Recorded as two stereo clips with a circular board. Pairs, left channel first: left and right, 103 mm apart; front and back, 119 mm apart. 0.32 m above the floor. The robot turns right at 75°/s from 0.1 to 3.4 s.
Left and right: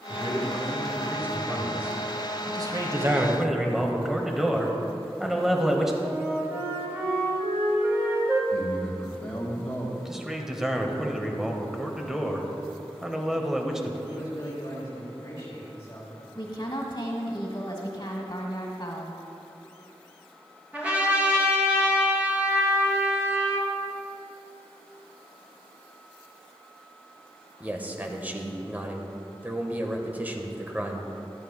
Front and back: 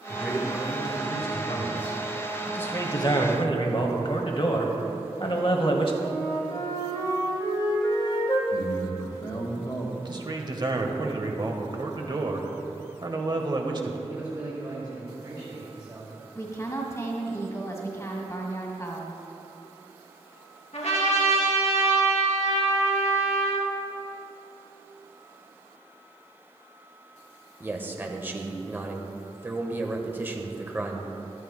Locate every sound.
0.1 s a man speaking: 105° right, 3.5 m; by 2.0 s 40° left, 3.5 m
2.5 s a man speaking: 75° right, 1.2 m; by 5.9 s 5° right, 1.2 m
6.0 s a flute: 30° right, 2.0 m
8.5 s a man speaking: 25° left, 1.7 m
10.0 s a man speaking: 175° right, 1.0 m
14.1 s a man speaking: 130° left, 2.5 m
16.4 s a woman speaking: 60° left, 1.9 m
20.7 s a trumpet: 15° right, 3 m
27.6 s a man speaking: 135° right, 0.9 m